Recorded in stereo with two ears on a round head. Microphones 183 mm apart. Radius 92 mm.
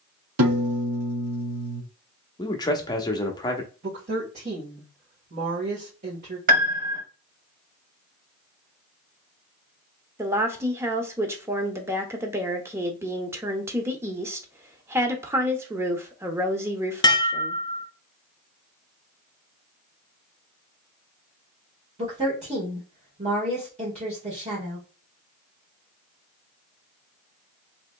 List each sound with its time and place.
0.4 s a piano: 80° right, 1.4 m
2.4 s a man speaking: 20° left (ahead or behind), 0.7 m
3.8 s a woman speaking: 45° right (ahead or behind), 1.9 m
6.5 s a piano: 40° right (ahead or behind), 1.0 m
10.2 s a woman speaking: 10° right (ahead or behind), 0.8 m
17.0 s dishes clattering: 20° left (ahead or behind), 0.7 m
22.0 s a woman speaking: 35° right (ahead or behind), 1.5 m